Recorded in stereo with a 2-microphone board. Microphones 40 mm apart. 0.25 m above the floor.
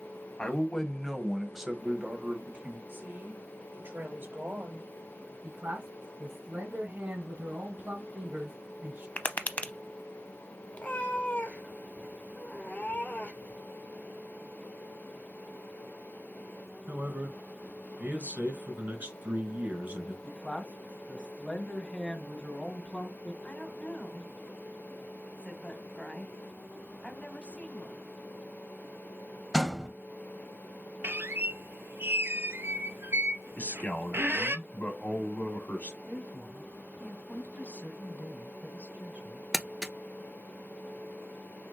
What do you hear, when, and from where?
0.4 s a man speaking: 25° left (ahead or behind), 1.2 m; by 2.8 s 40° right (ahead or behind), 1.2 m
2.9 s a woman speaking: 60° right (ahead or behind), 3 m
5.4 s a man speaking: 55° right (ahead or behind), 2 m
9.2 s tapping: 40° left (ahead or behind), 0.5 m
10.7 s a cat meowing: 45° left (ahead or behind), 1.0 m
16.9 s a man speaking: 50° right (ahead or behind), 2.5 m
20.2 s a man speaking: 25° left (ahead or behind), 1.8 m
23.4 s a woman speaking: 35° left (ahead or behind), 1.4 m
29.5 s a door slam: 15° right (ahead or behind), 0.8 m
31.0 s a squeak: 70° right (ahead or behind), 0.6 m
33.6 s a man speaking: 45° left (ahead or behind), 1.5 m
36.1 s a woman speaking: 50° right (ahead or behind), 2 m
39.5 s crumpling: 5° right (ahead or behind), 0.6 m